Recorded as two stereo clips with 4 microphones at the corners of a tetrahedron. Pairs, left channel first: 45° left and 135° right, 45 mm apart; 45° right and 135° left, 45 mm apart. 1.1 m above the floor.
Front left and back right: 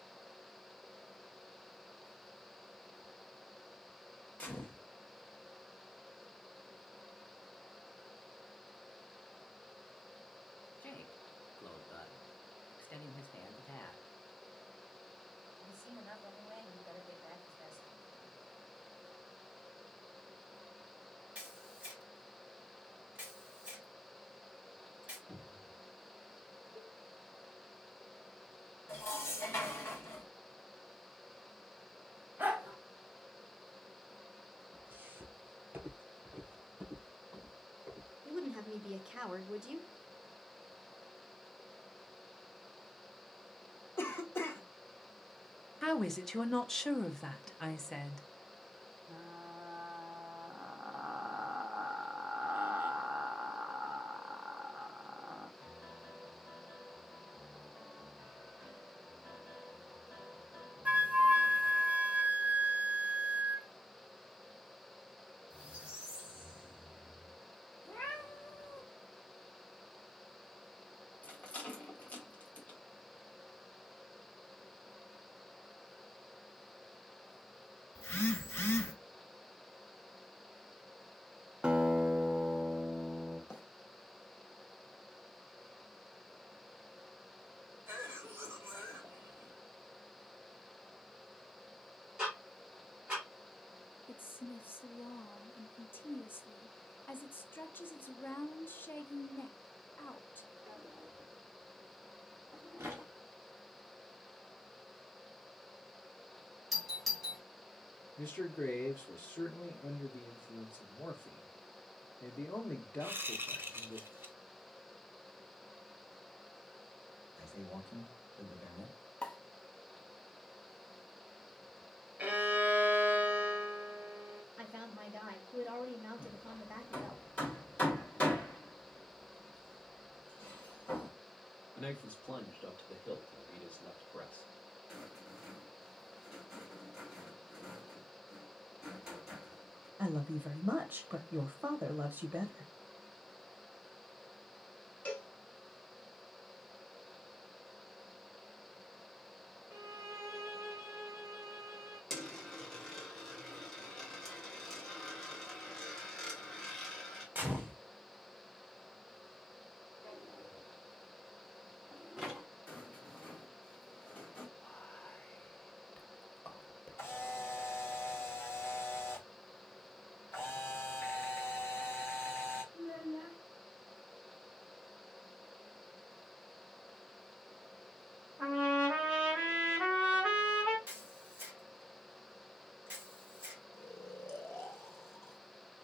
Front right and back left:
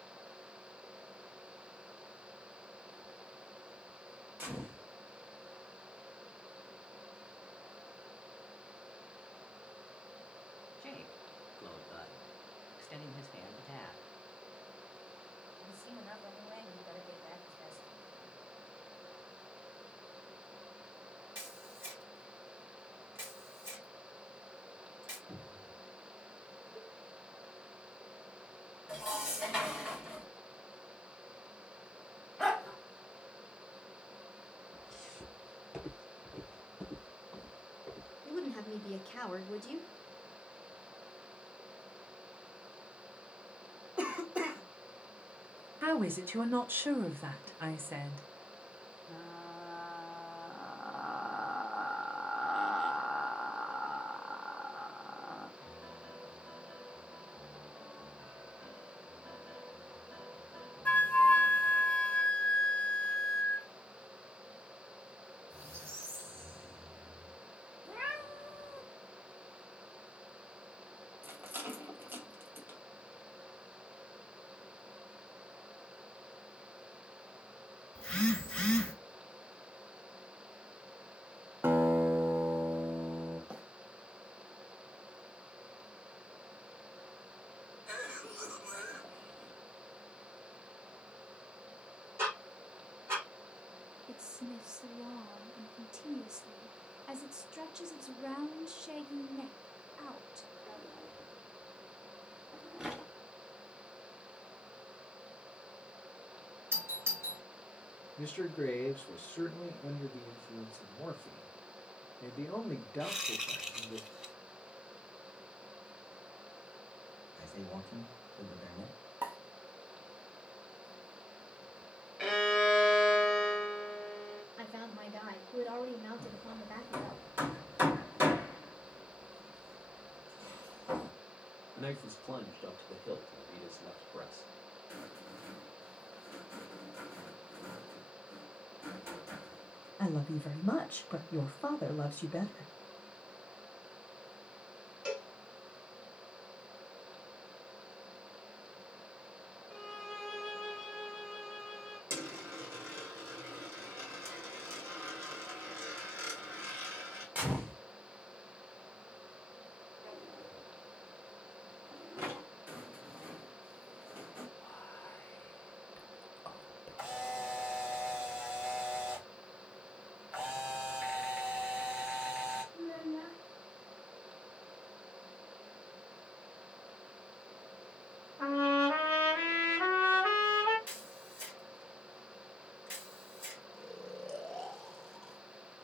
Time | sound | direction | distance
4.4 | a gunshot | 100° left | 1.5 m
10.8 | a man speaking | 20° left | 0.7 m
15.6 | a woman speaking | 145° left | 3 m
21.4 | a camera shutter | 165° left | 3 m
25.3 | a cupboard door | 130° left | 1.9 m
26.8 | a cowbell | 160° right | 1.2 m
28.9 | dishes clattering | 65° left | 1.2 m
32.4 | a dog barking | 140° right | 1.1 m
34.7 | footsteps | 135° right | 1.3 m
38.2 | a woman speaking | 90° right | 0.6 m
44.0 | a cough | 80° left | 1.1 m
45.8 | a woman speaking | 125° left | 0.5 m
49.1 | frying | 150° right | 0.5 m
55.6 | a piano | 140° left | 2.5 m
60.9 | a flute | 95° right | 0.7 m
65.5 | a squeak | 160° left | 3 m
67.8 | a cat meowing | 85° left | 1.4 m
71.2 | a rattle | 100° left | 1.2 m
78.0 | a phone buzzing | 25° left | 1.0 m
81.6 | a guitar | 155° left | 0.5 m
83.5 | a bird | 75° left | 1.0 m
87.9 | a cough | 175° right | 2.5 m
92.2 | ticking | 155° left | 3 m
94.1 | a woman speaking | 70° left | 0.6 m
100.7 | a drawer | 155° right | 2 m
106.7 | a doorbell | 140° left | 1.6 m
108.2 | a man speaking | 15° left | 0.7 m
113.0 | a whoosh | 150° right | 0.6 m
117.4 | a man speaking | 140° left | 2.5 m
119.2 | a pop | 105° left | 0.7 m
122.2 | a violin | 150° right | 1.1 m
124.6 | a woman speaking | 160° left | 1.4 m
126.2 | hammering | 100° left | 1.9 m
131.8 | a man speaking | 105° left | 1.5 m
134.9 | a rattle | 150° left | 2.5 m
140.0 | a woman speaking | 105° right | 0.5 m
145.1 | a cowbell | 80° left | 1.2 m
149.7 | a violin | 145° right | 1.2 m
152.1 | a dropped coin | 125° left | 1.5 m
157.3 | a gunshot | straight behind | 1.5 m
160.0 | a drawer | 140° left | 1.4 m
162.7 | a rattle | 95° left | 1.7 m
164.6 | whispering | 15° right | 0.7 m
167.0 | a camera shutter | 75° left | 1.2 m
172.7 | a child speaking | 175° left | 2.5 m
178.4 | a trumpet | 155° left | 3 m
180.9 | a camera shutter | straight behind | 2.5 m
183.7 | snoring | 35° left | 0.9 m